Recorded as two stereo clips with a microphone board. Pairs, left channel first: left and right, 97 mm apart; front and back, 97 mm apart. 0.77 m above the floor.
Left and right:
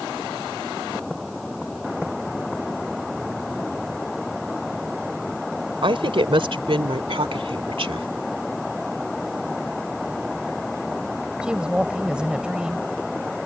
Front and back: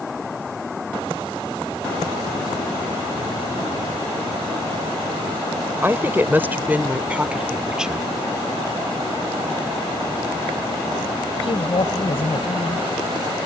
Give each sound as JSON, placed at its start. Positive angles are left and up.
{"t": 5.8, "sound": "a woman speaking", "azimuth_deg": -110}
{"t": 11.4, "sound": "a woman speaking", "azimuth_deg": -10}